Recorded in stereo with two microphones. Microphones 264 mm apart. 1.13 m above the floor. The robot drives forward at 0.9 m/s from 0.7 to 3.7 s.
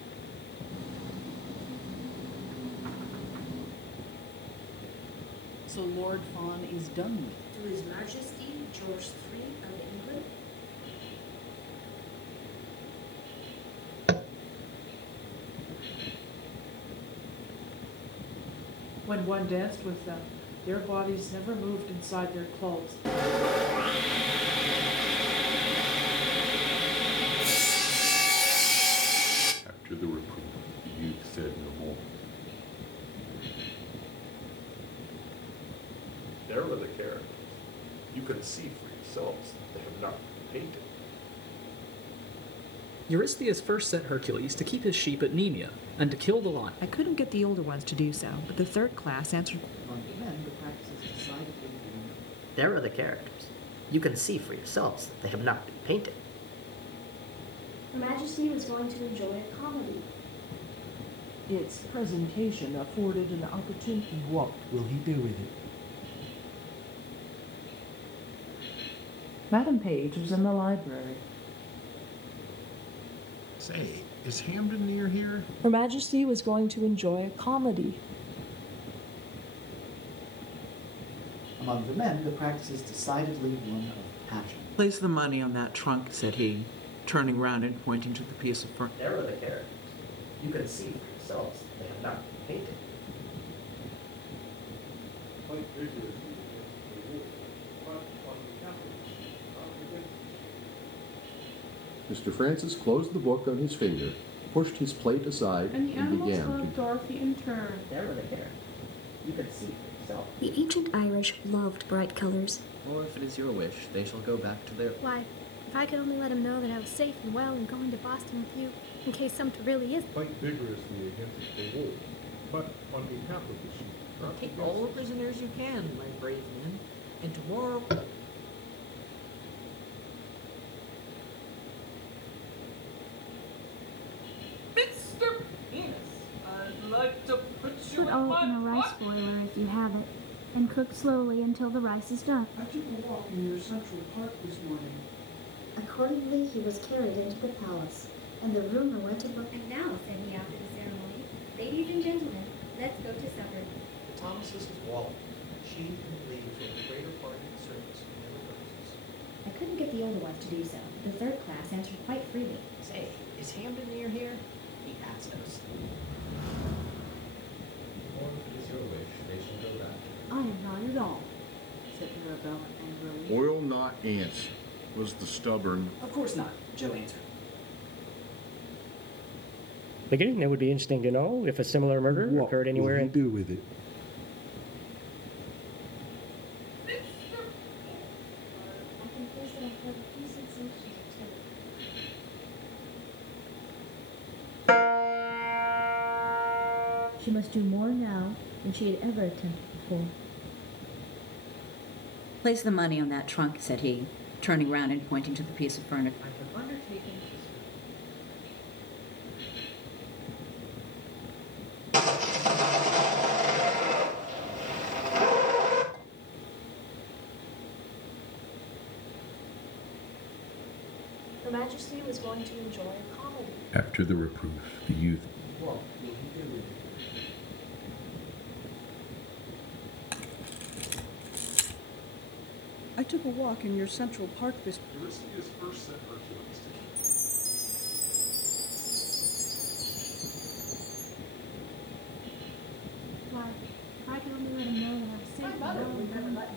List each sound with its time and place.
5.7 s a woman speaking: 30° left (ahead or behind), 1.3 m
7.5 s a woman speaking: 55° left (ahead or behind), 4 m
14.1 s tapping: 40° right (ahead or behind), 0.6 m
19.1 s a woman speaking: 5° left (ahead or behind), 2.5 m
23.1 s sawing: centre (ahead or behind), 2 m
29.6 s a man speaking: 5° left (ahead or behind), 2 m
36.5 s a man speaking: 30° right (ahead or behind), 3 m
43.1 s a man speaking: 40° right (ahead or behind), 0.8 m
46.8 s a woman speaking: 70° left (ahead or behind), 0.5 m
49.8 s a man speaking: 10° right (ahead or behind), 9 m
52.6 s a man speaking: 60° right (ahead or behind), 1.3 m
57.9 s a woman speaking: 35° left (ahead or behind), 3 m
61.5 s a woman speaking: 20° left (ahead or behind), 1.1 m
64.1 s a man speaking: 30° right (ahead or behind), 1.1 m
69.5 s a woman speaking: 5° left (ahead or behind), 1.2 m
73.6 s a man speaking: 70° left (ahead or behind), 1.0 m
75.6 s a woman speaking: 20° right (ahead or behind), 0.7 m
81.6 s a man speaking: 15° right (ahead or behind), 6 m
84.8 s a woman speaking: 65° right (ahead or behind), 0.9 m
89.0 s a man speaking: 20° left (ahead or behind), 5 m
95.5 s a man speaking: 15° right (ahead or behind), 5.5 m
102.1 s a man speaking: 20° right (ahead or behind), 1.2 m
105.7 s a woman speaking: centre (ahead or behind), 3 m
107.9 s a man speaking: 20° right (ahead or behind), 2 m
110.4 s a woman speaking: 55° left (ahead or behind), 0.9 m
112.8 s a man speaking: 70° right (ahead or behind), 1.2 m
115.0 s a woman speaking: 55° left (ahead or behind), 0.6 m
120.2 s a man speaking: 50° right (ahead or behind), 1.2 m
124.2 s a woman speaking: 70° right (ahead or behind), 1.5 m
127.9 s tapping: 40° right (ahead or behind), 1.3 m
134.8 s a woman speaking: 85° right, 1.1 m
138.0 s a woman speaking: 75° right (ahead or behind), 0.5 m
142.6 s a woman speaking: 45° right (ahead or behind), 7 m
145.8 s a woman speaking: 70° left (ahead or behind), 4.5 m
149.5 s a woman speaking: 40° right (ahead or behind), 9.5 m
154.1 s a man speaking: 15° right (ahead or behind), 3.5 m
159.4 s a woman speaking: 35° right (ahead or behind), 2 m
162.8 s a man speaking: 30° right (ahead or behind), 5 m
165.7 s a whoosh: 50° left (ahead or behind), 4.5 m
168.1 s a man speaking: 45° left (ahead or behind), 5 m
170.3 s a woman speaking: 45° right (ahead or behind), 2 m
173.3 s a man speaking: 55° right (ahead or behind), 1.2 m
176.0 s a man speaking: 5° left (ahead or behind), 7.5 m
180.1 s a man speaking: 35° right (ahead or behind), 0.6 m
182.1 s a man speaking: 35° right (ahead or behind), 0.7 m
186.9 s a woman speaking: centre (ahead or behind), 9.5 m
189.0 s a woman speaking: 10° right (ahead or behind), 7.5 m
194.7 s a piano: 35° right (ahead or behind), 3.5 m
197.2 s a woman speaking: 45° right (ahead or behind), 0.8 m
202.4 s a woman speaking: 40° left (ahead or behind), 1.2 m
206.2 s a man speaking: 45° left (ahead or behind), 2 m
211.9 s sawing: 30° right (ahead or behind), 2.5 m
215.9 s a clink: 35° right (ahead or behind), 2 m
221.4 s a woman speaking: centre (ahead or behind), 4 m
223.7 s a man speaking: 45° left (ahead or behind), 0.8 m
225.4 s a man speaking: 20° right (ahead or behind), 7 m
230.1 s a camera shutter: 5° right (ahead or behind), 1.8 m
233.0 s a woman speaking: 40° left (ahead or behind), 0.7 m
234.9 s a man speaking: 25° right (ahead or behind), 8.5 m
237.0 s a chime: centre (ahead or behind), 7 m
243.3 s a woman speaking: 70° right (ahead or behind), 1.7 m
245.4 s a woman speaking: 5° left (ahead or behind), 6 m